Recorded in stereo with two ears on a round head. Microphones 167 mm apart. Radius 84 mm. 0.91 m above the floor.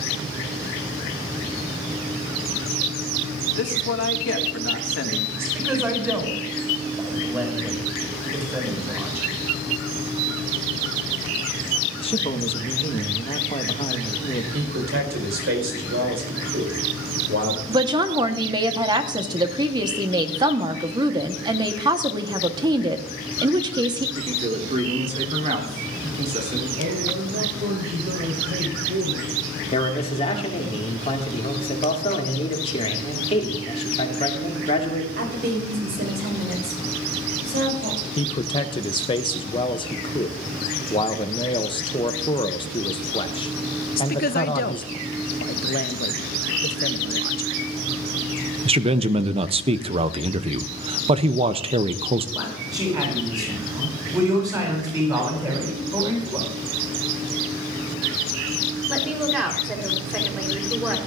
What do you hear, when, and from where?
3.5 s a man speaking: 70° left (ahead or behind), 2 m
5.4 s a woman speaking: 15° right (ahead or behind), 6 m
12.0 s a man speaking: 30° left (ahead or behind), 1.1 m
14.5 s a man speaking: 75° right (ahead or behind), 4 m
17.7 s a woman speaking: 20° right (ahead or behind), 1.2 m
24.2 s a man speaking: 35° right (ahead or behind), 3 m
26.8 s a man speaking: 60° right (ahead or behind), 5 m
29.7 s a man speaking: 30° left (ahead or behind), 2.5 m
35.2 s a woman speaking: 55° right (ahead or behind), 5 m
38.2 s a man speaking: 25° left (ahead or behind), 0.6 m
44.0 s a woman speaking: 50° left (ahead or behind), 0.6 m
48.6 s a man speaking: 30° right (ahead or behind), 0.5 m
52.4 s a man speaking: 20° right (ahead or behind), 8 m
58.9 s a woman speaking: 5° right (ahead or behind), 4 m